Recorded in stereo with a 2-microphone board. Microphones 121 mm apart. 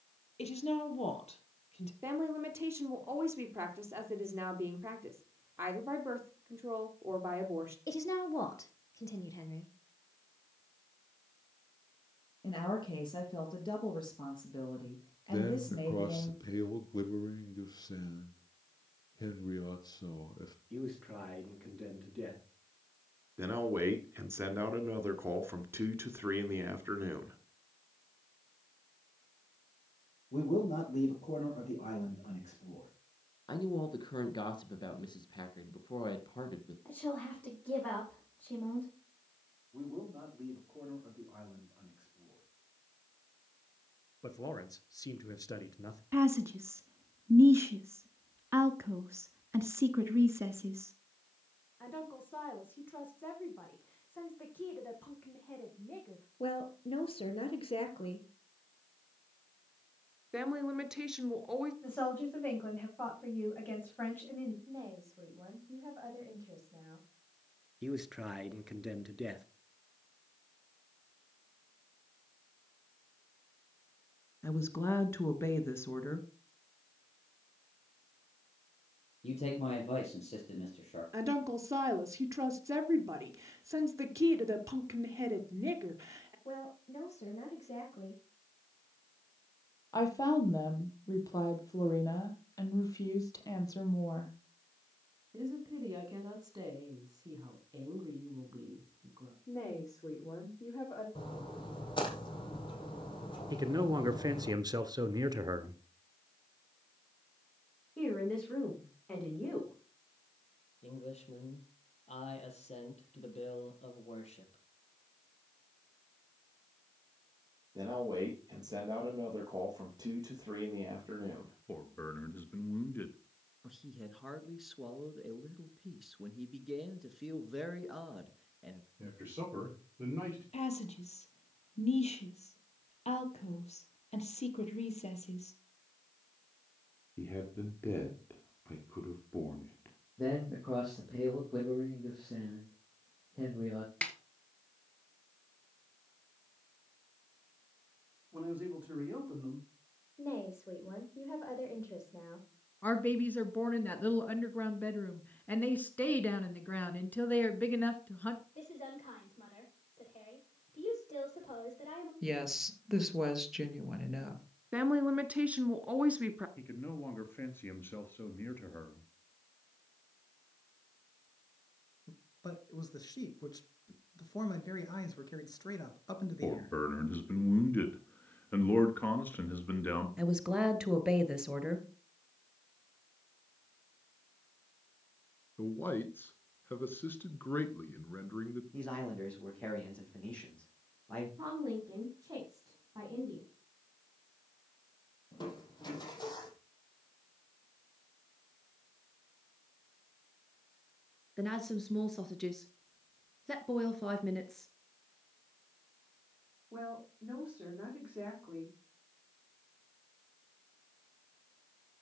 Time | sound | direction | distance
0.4 | a woman speaking | 60° left (ahead or behind) | 3 m
2.0 | a woman speaking | 20° right (ahead or behind) | 3 m
7.9 | a woman speaking | 30° left (ahead or behind) | 2.5 m
12.4 | a woman speaking | 40° left (ahead or behind) | 2.5 m
15.3 | a man speaking | 35° left (ahead or behind) | 1.7 m
20.7 | a man speaking | centre (ahead or behind) | 9 m
23.4 | a man speaking | 20° right (ahead or behind) | 1.7 m
30.3 | a man speaking | 75° left (ahead or behind) | 5.5 m
33.5 | a man speaking | 40° left (ahead or behind) | 1.6 m
36.9 | a woman speaking | 15° left (ahead or behind) | 7.5 m
39.7 | a man speaking | 10° right (ahead or behind) | 7.5 m
44.2 | a man speaking | 30° left (ahead or behind) | 1.4 m
46.1 | a woman speaking | 20° right (ahead or behind) | 1.1 m
51.8 | a woman speaking | 15° left (ahead or behind) | 5 m
56.4 | a woman speaking | 50° left (ahead or behind) | 2 m
60.3 | a woman speaking | 5° right (ahead or behind) | 1.6 m
61.8 | a woman speaking | 15° left (ahead or behind) | 8 m
64.7 | a woman speaking | 25° right (ahead or behind) | 5.5 m
67.8 | a man speaking | 5° right (ahead or behind) | 1.3 m
74.4 | a woman speaking | 20° left (ahead or behind) | 1.6 m
79.2 | a man speaking | 60° left (ahead or behind) | 3.5 m
81.1 | a woman speaking | 25° right (ahead or behind) | 2 m
86.5 | a woman speaking | 65° left (ahead or behind) | 6.5 m
89.9 | a woman speaking | 30° left (ahead or behind) | 3 m
95.3 | a woman speaking | 30° right (ahead or behind) | 6 m
99.5 | a woman speaking | 30° left (ahead or behind) | 4.5 m
101.2 | a splash | 45° left (ahead or behind) | 5 m
103.5 | a man speaking | 35° right (ahead or behind) | 1.3 m
108.0 | a woman speaking | 5° left (ahead or behind) | 7 m
110.8 | a man speaking | 65° left (ahead or behind) | 4 m
117.8 | a man speaking | 30° right (ahead or behind) | 8 m
121.7 | a man speaking | 15° left (ahead or behind) | 1.3 m
123.6 | a man speaking | centre (ahead or behind) | 1.4 m
129.0 | a man speaking | 15° right (ahead or behind) | 7.5 m
130.5 | a woman speaking | 65° left (ahead or behind) | 3 m
137.2 | a man speaking | 20° left (ahead or behind) | 2.5 m
140.2 | a man speaking | centre (ahead or behind) | 4.5 m
144.0 | a snare drum | 10° left (ahead or behind) | 1.9 m
148.3 | a man speaking | 10° right (ahead or behind) | 6.5 m
150.2 | a woman speaking | 20° left (ahead or behind) | 4 m
152.8 | a woman speaking | 15° left (ahead or behind) | 1.7 m
158.6 | a woman speaking | 75° left (ahead or behind) | 6.5 m
162.2 | a woman speaking | centre (ahead or behind) | 2.5 m
164.7 | a woman speaking | 10° right (ahead or behind) | 1.2 m
166.6 | a man speaking | 20° left (ahead or behind) | 1.7 m
172.1 | a man speaking | 30° left (ahead or behind) | 1.8 m
176.4 | a man speaking | 15° left (ahead or behind) | 1.6 m
180.2 | a woman speaking | 5° right (ahead or behind) | 1.9 m
185.6 | a man speaking | 15° left (ahead or behind) | 1.1 m
188.7 | a man speaking | 10° left (ahead or behind) | 6 m
191.4 | a woman speaking | 30° right (ahead or behind) | 6.5 m
195.3 | crushing | 35° left (ahead or behind) | 3.5 m
201.4 | a woman speaking | 5° left (ahead or behind) | 1.4 m
206.7 | a woman speaking | 10° right (ahead or behind) | 7 m